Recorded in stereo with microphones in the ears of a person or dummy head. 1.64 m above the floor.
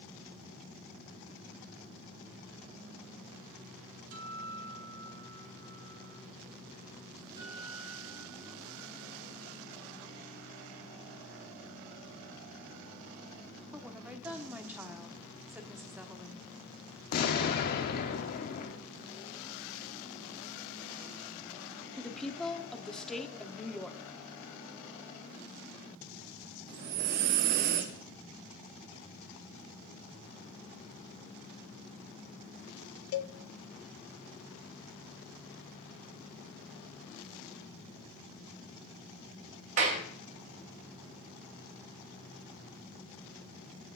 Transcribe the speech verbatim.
But what have I done, my child? Said Missus Evelyn. To the people of the state of New York.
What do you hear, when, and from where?
4.1 s a guitar: 70° right (ahead or behind), 2.5 m
7.4 s a guitar: 25° right (ahead or behind), 6 m
13.7 s a woman speaking: 5° right (ahead or behind), 1.2 m
17.1 s an explosion: 50° left (ahead or behind), 0.7 m
22.0 s a woman speaking: 5° left (ahead or behind), 0.9 m
26.7 s breathing: 50° right (ahead or behind), 1.1 m
33.1 s a cowbell: 80° left, 0.6 m
39.8 s a clap: 35° right (ahead or behind), 0.9 m